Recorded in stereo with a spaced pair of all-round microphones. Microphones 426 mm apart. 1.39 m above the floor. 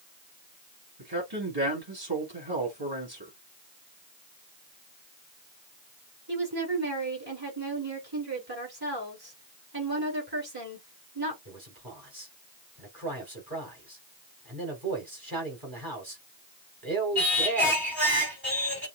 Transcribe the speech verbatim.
The captain damned his soul to hell for answer. He was never married and had no near kindred but ourselves, and one other person, not— There was a pause, and a cry of surprise, and then a voice shouting from the house, "Bill's dead!"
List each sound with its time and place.
1.0 s a man speaking: 55° right (ahead or behind), 5 m
6.3 s a woman speaking: 60° right (ahead or behind), 4.5 m
11.4 s a man speaking: 50° right (ahead or behind), 4.5 m
17.1 s singing: 55° right (ahead or behind), 4 m